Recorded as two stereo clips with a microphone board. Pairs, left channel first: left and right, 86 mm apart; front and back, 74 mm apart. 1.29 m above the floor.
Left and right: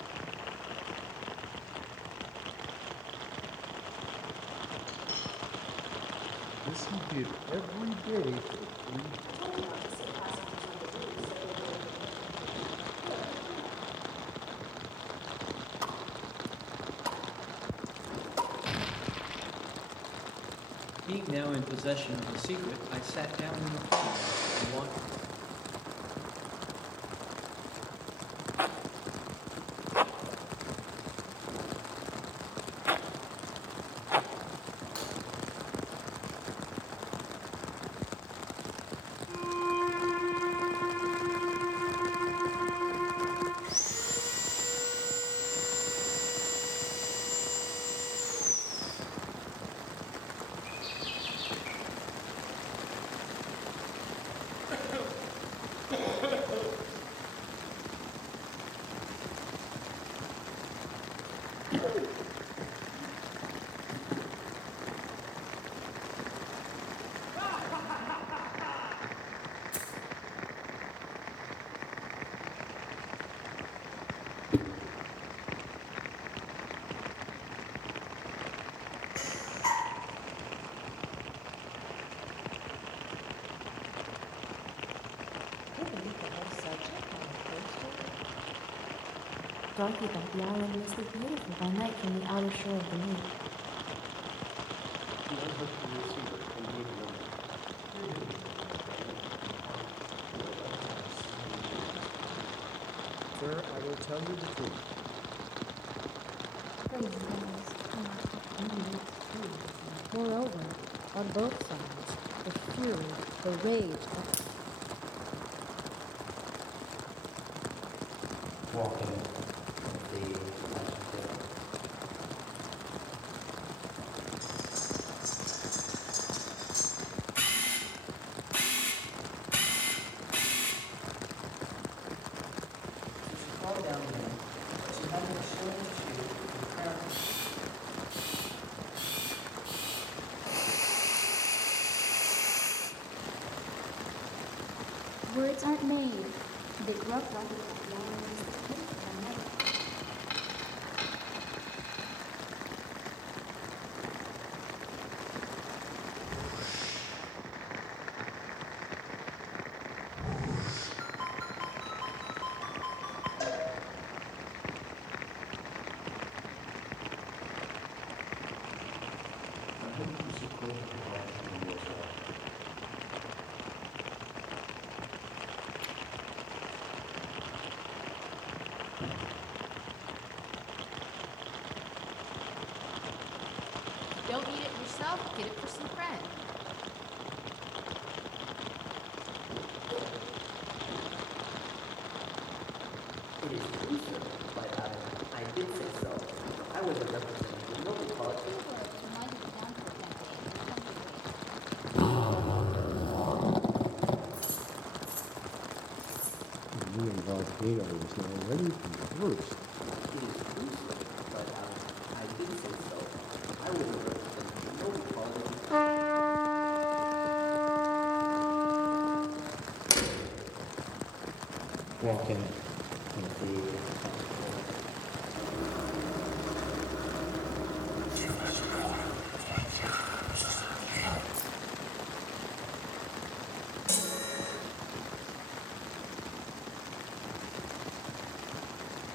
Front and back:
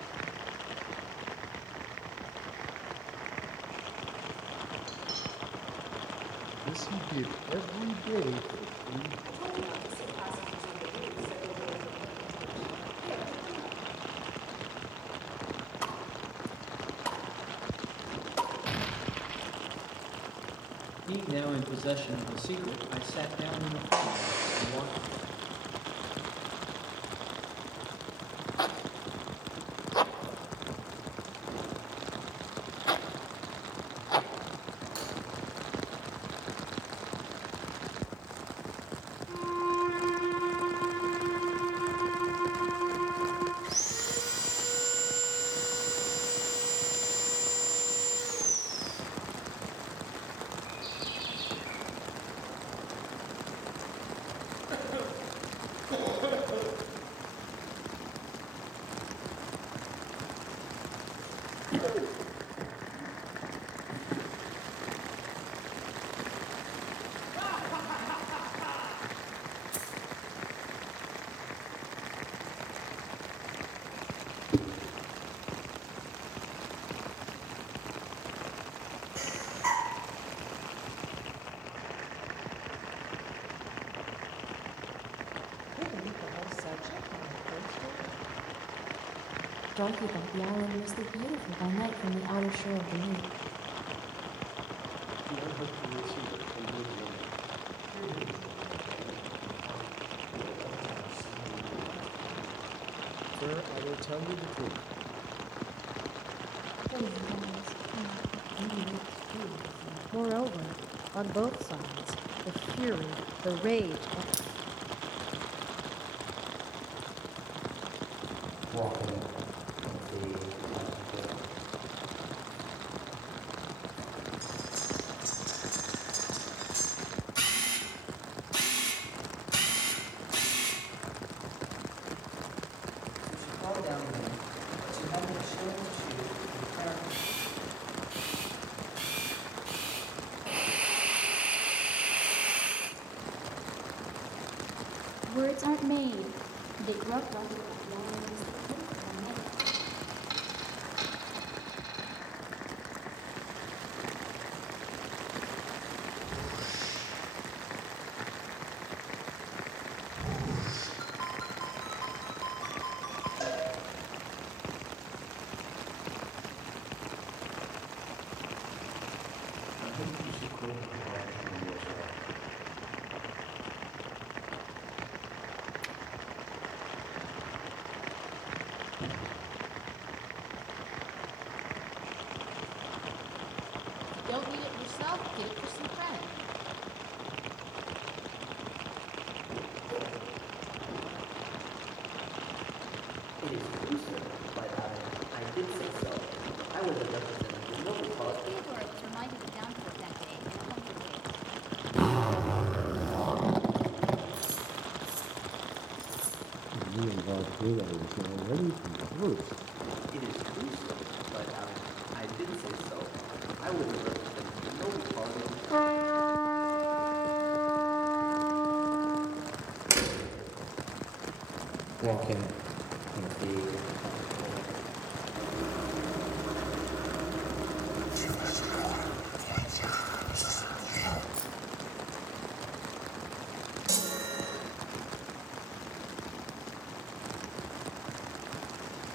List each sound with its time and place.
4.9 s cutlery clinking: 150° left, 2.5 m
6.5 s a man speaking: 35° right, 1.1 m
9.2 s a woman speaking: 115° left, 4 m
15.8 s a pop: 50° right, 1.5 m
18.7 s an explosion: 30° right, 0.5 m
21.1 s a man speaking: 5° right, 2.0 m
23.9 s a crack: 125° left, 3.5 m
28.6 s a zipper: 30° right, 0.6 m
35.0 s breaking glass: 15° left, 6.5 m
39.3 s a violin: 25° left, 3.5 m
43.6 s sawing: 35° left, 3.5 m
50.6 s a bird: 160° left, 5.5 m
54.7 s a cough: 175° left, 2.5 m
61.2 s running footsteps: 145° right, 1.7 m; by 64.2 s 40° left, 2.5 m
67.3 s laughter: 30° left, 2 m
69.7 s keys jangling: 15° right, 3 m
74.5 s a whoosh: 20° left, 0.8 m
79.2 s breathing: 120° left, 7.5 m
85.7 s a woman speaking: 135° left, 2.0 m
89.8 s a woman speaking: 20° left, 1.3 m
95.3 s a man speaking: 15° left, 1.8 m
97.9 s a man speaking: 130° left, 6 m
103.3 s a man speaking: 155° right, 0.7 m
106.9 s a woman speaking: 10° left, 1.4 m
108.5 s a woman speaking: 30° left, 1.0 m
110.1 s a woman speaking: 95° right, 0.5 m
114.3 s a crack: 155° left, 1.2 m
118.3 s footsteps: 175° left, 4 m; by 125.4 s 140° left, 10.5 m
124.4 s cutlery clinking: 110° left, 9 m
127.3 s a camera shutter: 20° left, 3 m
133.2 s a man speaking: 30° right, 3.5 m
137.1 s a camera shutter: 80° left, 5.5 m
140.5 s a hiss: 115° left, 0.6 m
145.3 s a woman speaking: 140° right, 1.0 m
147.3 s a woman speaking: 175° left, 2.5 m
149.6 s a dropped coin: 155° left, 1.8 m
156.2 s a whoosh: 140° left, 3.5 m
161.0 s a ringtone: 15° right, 8.5 m
163.4 s a cowbell: 35° left, 4 m
169.8 s a man speaking: 65° left, 9 m
175.8 s a finger snap: 85° right, 1.2 m
179.0 s a cupboard door: 10° left, 2.5 m
184.0 s a woman speaking: straight behind, 1.3 m
189.9 s a whoosh: 65° left, 3.5 m
193.4 s a man speaking: 20° left, 4 m
198.5 s a woman speaking: 85° left, 1.5 m
201.9 s a zipper: 85° left, 0.8 m
204.3 s keys jangling: 160° left, 2 m
206.7 s a man speaking: straight behind, 0.5 m
210.1 s a man speaking: 105° left, 2.5 m
215.7 s a trumpet: straight ahead, 2.5 m
219.9 s a door slam: 130° left, 1.8 m
221.6 s footsteps: 35° right, 1.6 m; by 226.3 s 130° left, 5.5 m
225.4 s writing: 130° left, 2.5 m
228.2 s whispering: 35° right, 0.6 m
231.3 s keys jangling: 75° right, 0.6 m
233.9 s a chime: 150° left, 2 m